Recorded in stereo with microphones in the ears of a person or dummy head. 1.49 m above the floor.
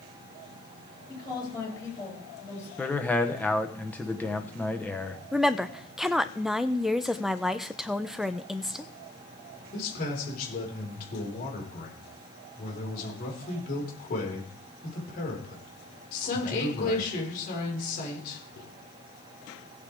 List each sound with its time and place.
1.1 s a woman speaking: 20° left (ahead or behind), 7.5 m; by 2.7 s 10° left (ahead or behind), 8 m
2.8 s a man speaking: 5° left (ahead or behind), 1.1 m
5.3 s a woman speaking: 5° right (ahead or behind), 0.6 m
9.7 s a man speaking: 50° left (ahead or behind), 5 m
16.1 s a woman speaking: 45° left (ahead or behind), 5 m
18.6 s a microwave: 45° left (ahead or behind), 2.5 m